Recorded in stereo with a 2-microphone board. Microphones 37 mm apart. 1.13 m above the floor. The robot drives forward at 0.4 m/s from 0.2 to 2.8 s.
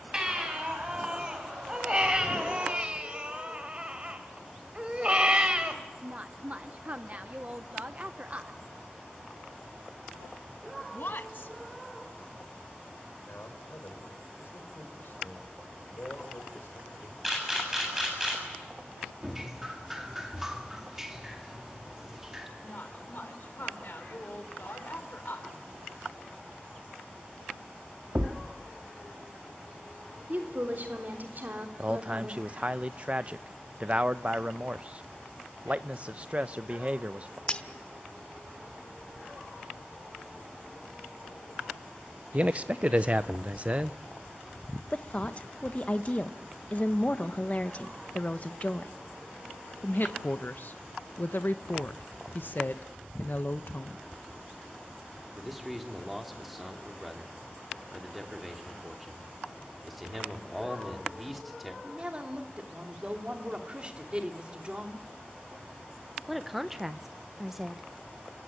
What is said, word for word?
Not much. Come now, you old dog, after us. What? Not much. Come now, you old dog, after us. You foolish romantic child. The whole time she was highly tragic, devoured by remorse. Lightness of stress or behavior was false. The unexpected has happened, I said. The thought for the ideal is immortal hilarity, the rose of joy. From headquarters, with a report, he said in a low tone. For this reason, the loss of a son or brother, or the deprivation of fortune, is to him of all men least terrible. He never looked at one as though one were a Christian, did he, Mister John? What a contrast, I said.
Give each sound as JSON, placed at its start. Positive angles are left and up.
{"t": 0.1, "sound": "a baby crying", "side_deg": -20, "distance_m": 3.0}
{"t": 6.0, "sound": "a woman speaking", "side_deg": -40, "distance_m": 0.6}
{"t": 10.9, "sound": "a woman speaking", "side_deg": 60, "distance_m": 1.2}
{"t": 13.3, "sound": "a man speaking", "side_deg": 80, "distance_m": 4.5}
{"t": 17.2, "sound": "a camera shutter", "side_deg": -10, "distance_m": 8.0}
{"t": 19.2, "sound": "dripping", "side_deg": -10, "distance_m": 2.0}
{"t": 22.6, "sound": "a woman speaking", "side_deg": 60, "distance_m": 4.0}
{"t": 28.1, "sound": "a thud", "side_deg": -50, "distance_m": 1.0}
{"t": 30.3, "sound": "a woman speaking", "side_deg": -55, "distance_m": 3.5}
{"t": 31.8, "sound": "a man speaking", "side_deg": -35, "distance_m": 0.7}
{"t": 37.5, "sound": "breaking glass", "side_deg": 30, "distance_m": 1.0}
{"t": 42.3, "sound": "a man speaking", "side_deg": -35, "distance_m": 0.6}
{"t": 44.9, "sound": "a woman speaking", "side_deg": 40, "distance_m": 1.1}
{"t": 49.8, "sound": "a woman speaking", "side_deg": 55, "distance_m": 0.7}
{"t": 55.4, "sound": "a man speaking", "side_deg": -5, "distance_m": 2.5}
{"t": 61.8, "sound": "a woman speaking", "side_deg": -30, "distance_m": 2.0}
{"t": 66.3, "sound": "a woman speaking", "side_deg": -5, "distance_m": 0.9}